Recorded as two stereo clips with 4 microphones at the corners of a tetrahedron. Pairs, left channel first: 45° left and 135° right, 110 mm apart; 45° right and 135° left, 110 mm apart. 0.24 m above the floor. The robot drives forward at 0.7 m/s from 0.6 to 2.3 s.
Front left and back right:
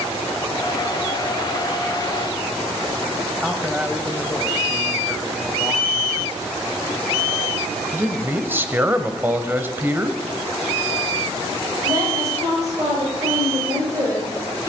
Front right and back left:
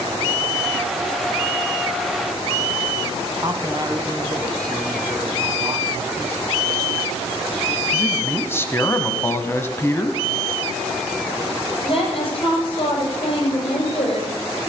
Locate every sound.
3.4 s a man speaking: 150° left, 1.4 m
7.9 s a man speaking: 85° right, 1.1 m
11.8 s a woman speaking: 80° right, 8 m